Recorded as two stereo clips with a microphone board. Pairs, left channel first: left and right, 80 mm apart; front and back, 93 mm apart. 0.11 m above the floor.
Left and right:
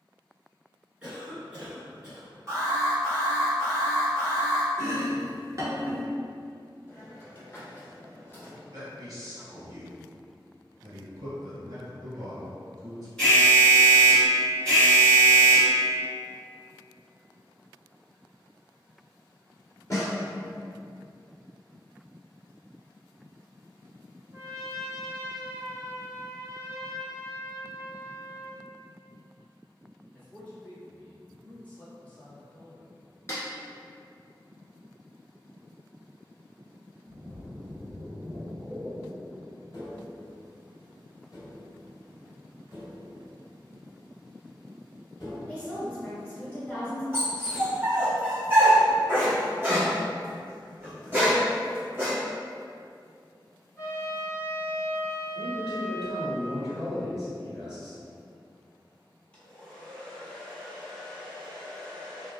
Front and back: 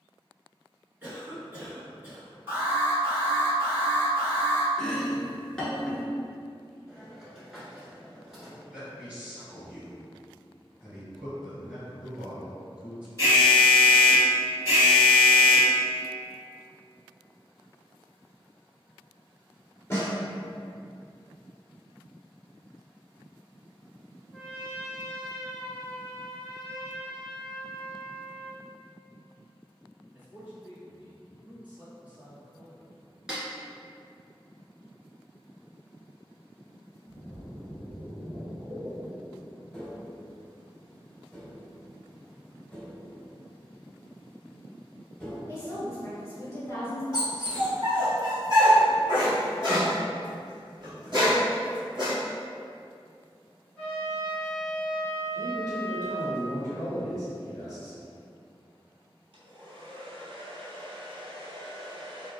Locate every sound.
1.0 s a cough: 145° right, 1.3 m
2.5 s an alarm: 120° right, 1.1 m
4.8 s chopping: 75° right, 0.6 m
6.9 s a hiss: 105° left, 1.0 m
8.7 s a man speaking: 105° right, 1.8 m
13.2 s an alarm: 160° left, 1.6 m
19.9 s a snare drum: 50° left, 1.1 m
24.3 s a trumpet: 65° right, 0.7 m
30.1 s a man speaking: 135° left, 1.1 m
33.3 s a snare drum: 105° left, 1.1 m
37.0 s a splash: 165° right, 0.8 m
39.7 s tapping: 80° left, 1.2 m
45.5 s a woman speaking: 35° left, 1.5 m
47.1 s a dog barking: 150° right, 1.2 m
53.8 s a trumpet: 90° left, 1.8 m
55.4 s a man speaking: 165° right, 1.7 m
59.3 s a hair dryer: 165° left, 0.7 m